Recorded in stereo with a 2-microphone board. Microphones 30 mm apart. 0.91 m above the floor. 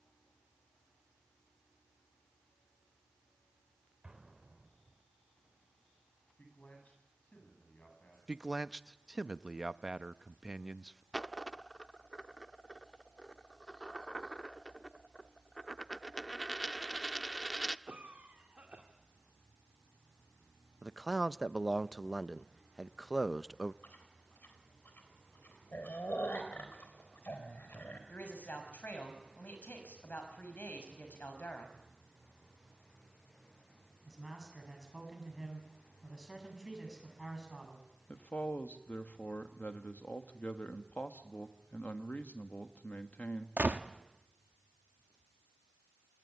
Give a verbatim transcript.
She glanced timidly up at her companions. The clouds that belonged to London had closed over. There is a south trail, only it takes about three days to get to Eldera. His master had spoken to him of a certain treatise of Aristotle. It follows, therefore, that it is altogether impossible and unreasonable to maintain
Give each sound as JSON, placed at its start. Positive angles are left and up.
{"t": 4.0, "sound": "an explosion", "side_deg": -30, "distance_m": 4.5}
{"t": 6.4, "sound": "a man speaking", "side_deg": 55, "distance_m": 9.0}
{"t": 8.3, "sound": "a man speaking", "side_deg": -25, "distance_m": 0.7}
{"t": 11.1, "sound": "a dropped coin", "side_deg": 15, "distance_m": 0.6}
{"t": 17.9, "sound": "a cough", "side_deg": -65, "distance_m": 2.0}
{"t": 20.8, "sound": "a man speaking", "side_deg": -5, "distance_m": 0.5}
{"t": 23.8, "sound": "chewing", "side_deg": 75, "distance_m": 3.5}
{"t": 28.1, "sound": "a man speaking", "side_deg": 70, "distance_m": 6.0}
{"t": 34.0, "sound": "a man speaking", "side_deg": -20, "distance_m": 8.0}
{"t": 38.1, "sound": "a man speaking", "side_deg": 65, "distance_m": 1.6}
{"t": 43.6, "sound": "a gunshot", "side_deg": -60, "distance_m": 1.3}